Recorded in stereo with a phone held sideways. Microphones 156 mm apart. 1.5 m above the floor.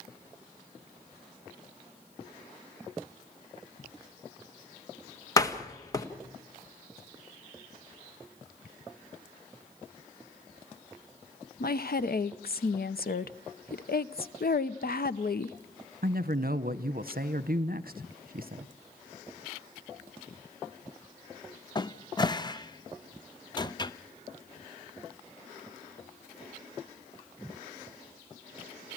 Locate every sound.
5.4 s a door slam: 20° left (ahead or behind), 1.4 m
11.6 s a woman speaking: 75° left (ahead or behind), 0.7 m
16.0 s a man speaking: 70° right (ahead or behind), 0.8 m
21.8 s a cupboard door: 25° left (ahead or behind), 0.6 m